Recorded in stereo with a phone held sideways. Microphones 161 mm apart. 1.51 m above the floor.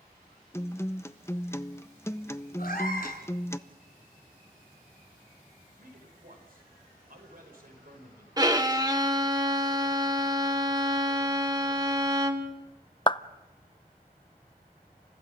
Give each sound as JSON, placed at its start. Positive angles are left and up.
{"t": 0.5, "sound": "a guitar", "side_deg": 15, "distance_m": 0.6}
{"t": 2.6, "sound": "a cat meowing", "side_deg": 60, "distance_m": 5.5}
{"t": 5.8, "sound": "a man speaking", "side_deg": -65, "distance_m": 5.5}
{"t": 8.4, "sound": "a violin", "side_deg": -25, "distance_m": 1.5}
{"t": 13.1, "sound": "a clap", "side_deg": 30, "distance_m": 0.6}